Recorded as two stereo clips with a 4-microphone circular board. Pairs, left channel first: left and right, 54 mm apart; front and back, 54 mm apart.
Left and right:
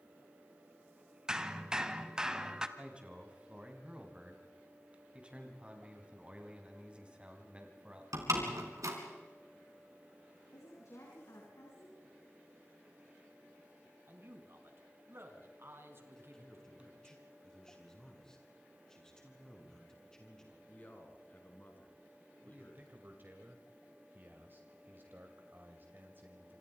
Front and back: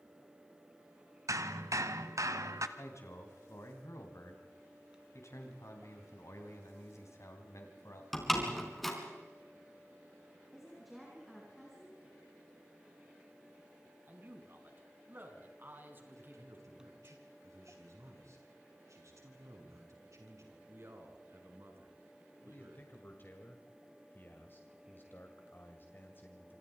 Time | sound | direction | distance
1.3 | hammering | 170° right | 1.3 m
2.8 | a man speaking | 25° right | 3.5 m
8.1 | a door slam | 85° right | 4.5 m
10.5 | a woman speaking | 90° left | 5 m
14.1 | a man speaking | 130° right | 4 m
16.2 | a man speaking | 165° left | 6.5 m
20.7 | a man speaking | 145° left | 5 m
22.4 | a man speaking | 45° right | 2.5 m